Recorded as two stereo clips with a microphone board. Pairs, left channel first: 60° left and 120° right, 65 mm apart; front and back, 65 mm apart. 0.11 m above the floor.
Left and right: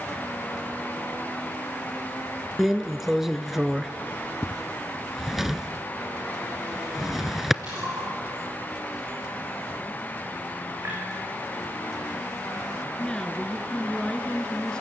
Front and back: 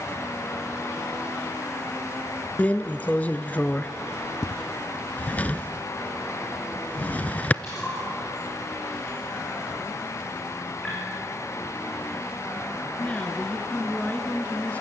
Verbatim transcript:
In and closing the drawer. Now, will you come right into this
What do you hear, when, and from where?
2.6 s a drawer: 35° right, 0.6 m
7.6 s a splash: 75° right, 8 m
13.0 s a woman speaking: 15° left, 1.2 m